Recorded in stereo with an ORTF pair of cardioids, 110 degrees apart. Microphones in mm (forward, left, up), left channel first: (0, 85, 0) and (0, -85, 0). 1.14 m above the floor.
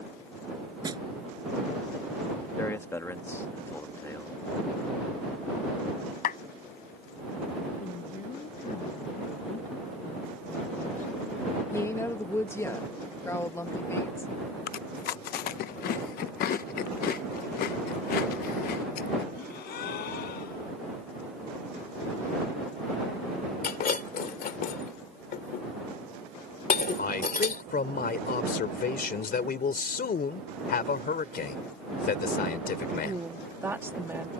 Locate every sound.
0.8 s a snare drum: 25° right
2.6 s a man speaking: 15° left
6.2 s a clap: 60° left
7.8 s a woman speaking: 50° left
11.7 s a woman speaking: 15° left
14.7 s chewing: 70° left
19.3 s a gasp: 70° left
23.6 s breaking glass: 65° left
27.0 s a man speaking: 65° left
33.0 s a woman speaking: 10° right